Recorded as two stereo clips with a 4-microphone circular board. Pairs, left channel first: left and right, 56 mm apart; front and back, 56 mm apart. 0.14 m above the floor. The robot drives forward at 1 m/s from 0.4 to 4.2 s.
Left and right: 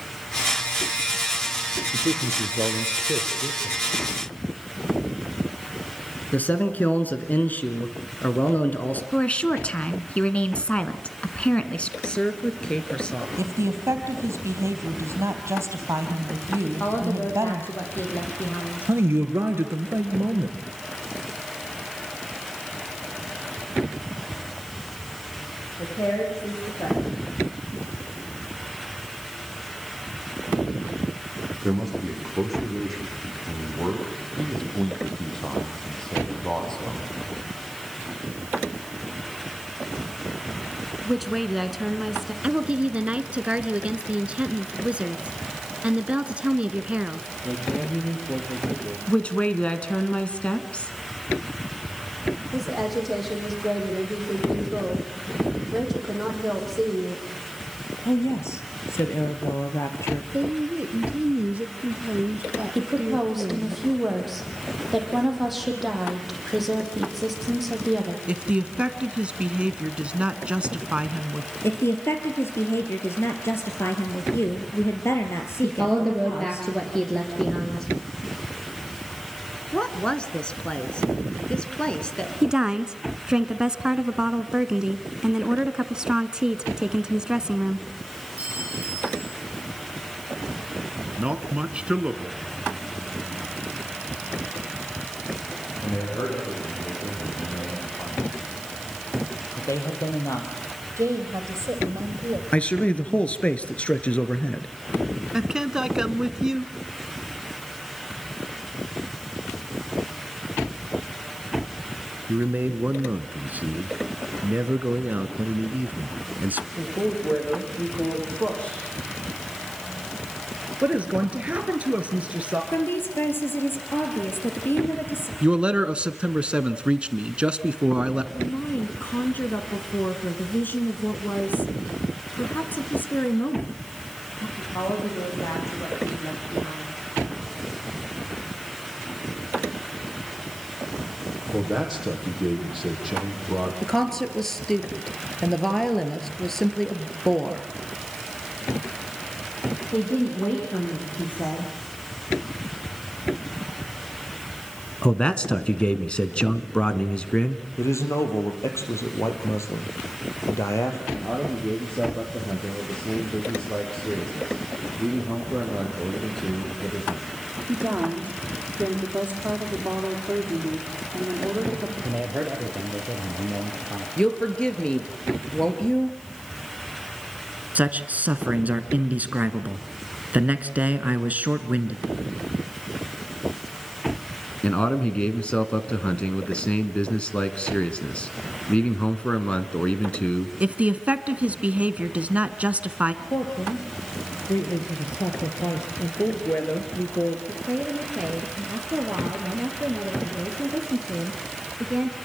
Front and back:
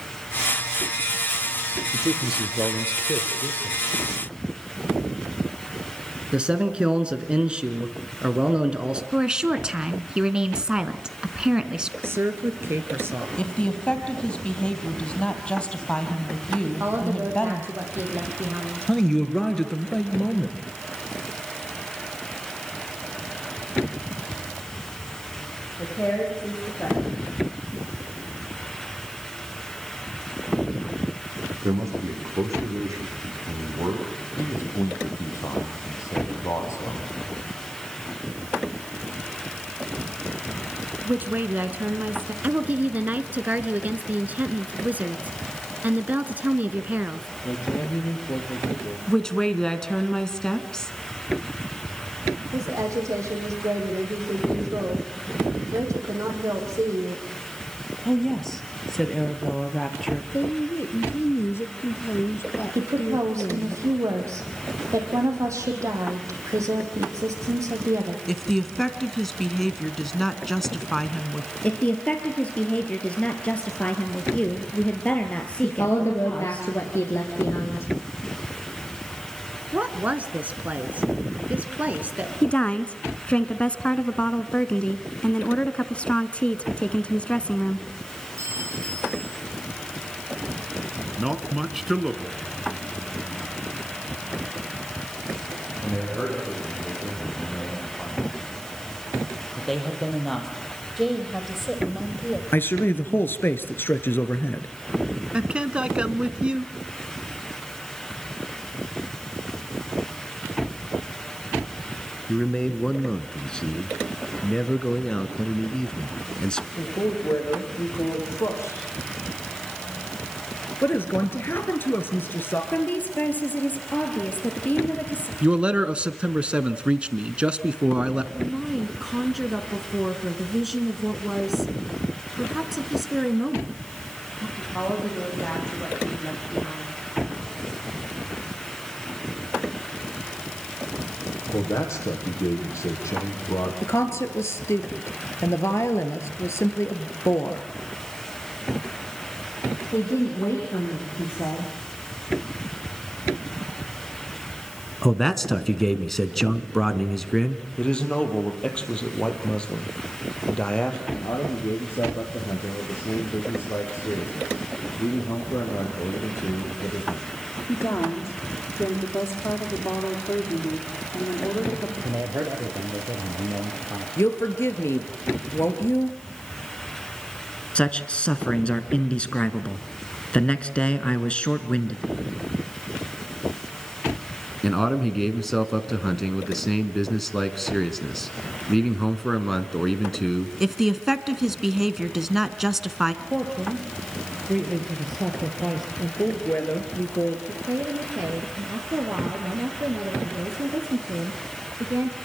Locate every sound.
1.9 s a man speaking: 95° right, 2.5 m; by 3.8 s 135° right, 3.5 m
6.3 s a man speaking: 120° left, 1.8 m
9.1 s a woman speaking: 125° left, 1.2 m
12.0 s a woman speaking: 155° left, 2 m
13.4 s a woman speaking: 70° right, 3.5 m
16.6 s a woman speaking: 135° left, 6.5 m
18.9 s a man speaking: 80° right, 3 m
25.8 s a woman speaking: 60° left, 9.5 m
31.6 s a man speaking: 175° left, 8 m
34.4 s a man speaking: 10° left, 5.5 m
41.0 s a woman speaking: straight behind, 1.7 m
42.4 s a woman speaking: 145° right, 1.5 m
47.4 s a man speaking: 5° left, 3.5 m
49.1 s a woman speaking: 60° left, 1.8 m
52.5 s a woman speaking: straight behind, 6 m
58.0 s a woman speaking: 80° left, 2.5 m
60.3 s a woman speaking: 30° right, 2.5 m
62.8 s a woman speaking: straight behind, 5.5 m
68.3 s a woman speaking: 75° right, 1.3 m
71.6 s a woman speaking: 60° left, 2.5 m
75.6 s a woman speaking: 5° left, 3 m
79.7 s a woman speaking: 145° left, 1.7 m
82.4 s a woman speaking: 35° right, 1.1 m
88.4 s a clink: 155° right, 9.5 m
91.2 s a man speaking: 100° right, 1.3 m
95.8 s a man speaking: 85° left, 9.5 m
99.6 s a man speaking: 85° left, 4 m
101.0 s a woman speaking: 95° right, 3.5 m
102.5 s a man speaking: 30° left, 1.7 m
105.3 s a man speaking: 150° right, 1.1 m
112.3 s a man speaking: 65° right, 1.3 m
116.8 s a woman speaking: 20° left, 7.5 m
120.8 s a woman speaking: 35° right, 2.5 m
122.7 s a woman speaking: 50° left, 3 m
125.4 s a man speaking: 135° right, 1.1 m
128.3 s a woman speaking: 95° left, 2 m
134.6 s a woman speaking: 75° left, 9 m
141.5 s a man speaking: 5° right, 6 m
143.8 s a woman speaking: 5° left, 2.5 m
149.9 s a woman speaking: 40° left, 5.5 m
155.0 s a man speaking: 75° left, 1.2 m
157.8 s a man speaking: 70° left, 3.5 m
161.1 s a man speaking: 10° left, 4.5 m
167.7 s a woman speaking: 30° right, 4.5 m
172.0 s a man speaking: 160° right, 4 m
174.2 s a woman speaking: 20° left, 2.5 m
177.8 s a man speaking: 55° right, 1.5 m
184.6 s a man speaking: 75° left, 1.4 m
190.6 s a woman speaking: 105° right, 1.1 m
193.2 s a man speaking: 90° left, 2.5 m
196.0 s a woman speaking: 45° left, 3 m
197.5 s a woman speaking: 165° right, 3 m